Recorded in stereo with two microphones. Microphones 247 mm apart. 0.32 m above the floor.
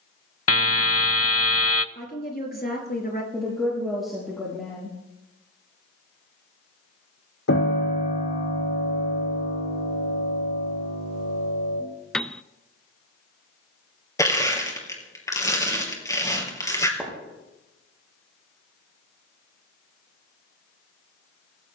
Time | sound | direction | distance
0.5 | a buzzer | 65° left (ahead or behind) | 0.6 m
1.9 | a woman speaking | 40° left (ahead or behind) | 4.5 m
3.3 | a woman speaking | centre (ahead or behind) | 5 m
7.5 | a piano | 85° left | 4.5 m
12.1 | a piano | 5° left (ahead or behind) | 0.6 m
14.2 | crushing | 10° left (ahead or behind) | 3.5 m
17.0 | a splash | 5° right (ahead or behind) | 7 m